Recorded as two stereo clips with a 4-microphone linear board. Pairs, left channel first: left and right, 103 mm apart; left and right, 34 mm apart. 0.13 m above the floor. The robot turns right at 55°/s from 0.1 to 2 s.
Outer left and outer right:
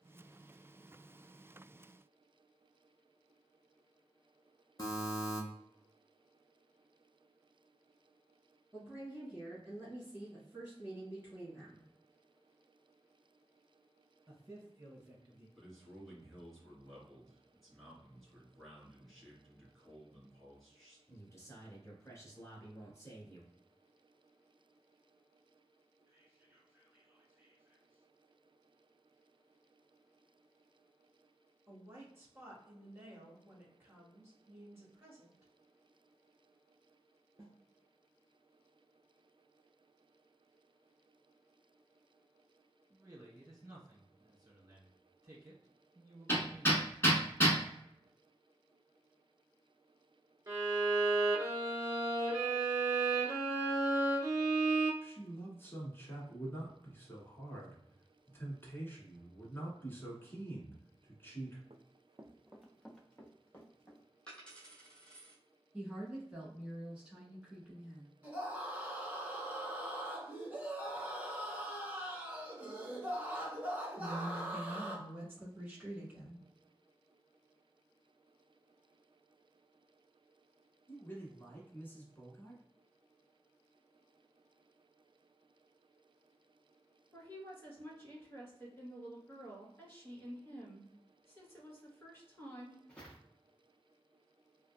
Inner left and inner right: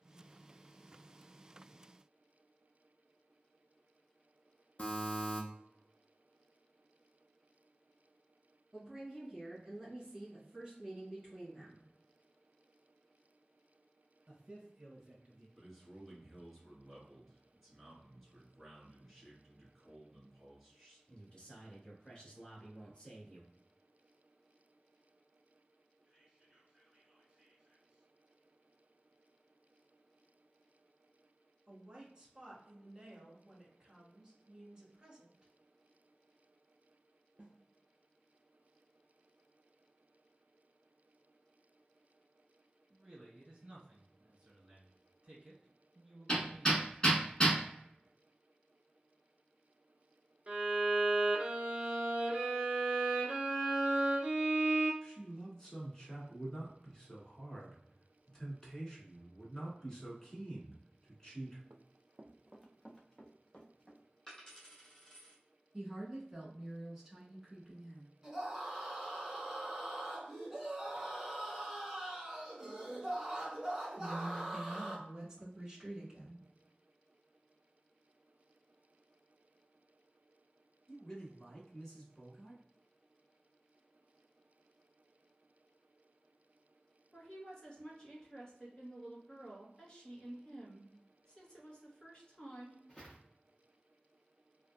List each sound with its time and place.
4.8 s a buzzer: 40° left (ahead or behind), 0.7 m
8.7 s a woman speaking: 20° right (ahead or behind), 1.7 m
14.3 s a man speaking: 15° right (ahead or behind), 1.5 m
15.6 s a man speaking: centre (ahead or behind), 1.4 m
21.1 s a man speaking: 30° left (ahead or behind), 1.2 m
26.1 s whispering: 25° right (ahead or behind), 1.1 m
31.7 s a woman speaking: 25° right (ahead or behind), 1.1 m
37.4 s a snare drum: 40° right (ahead or behind), 1.0 m
42.9 s a man speaking: 35° right (ahead or behind), 1.5 m
46.3 s hammering: 25° left (ahead or behind), 1.0 m
50.5 s a violin: 30° right (ahead or behind), 0.8 m
55.0 s a man speaking: 20° left (ahead or behind), 1.2 m
61.7 s running footsteps: 70° right (ahead or behind), 0.6 m; by 64.0 s 25° left (ahead or behind), 1.9 m
64.3 s a dropped coin: 10° left (ahead or behind), 1.6 m
65.7 s a woman speaking: 10° right (ahead or behind), 1.0 m
68.2 s a scream: 20° right (ahead or behind), 1.5 m
74.0 s a woman speaking: 20° right (ahead or behind), 1.1 m
80.9 s a man speaking: 20° left (ahead or behind), 1.1 m
87.1 s a woman speaking: 25° left (ahead or behind), 1.5 m
92.9 s footsteps: 10° left (ahead or behind), 1.2 m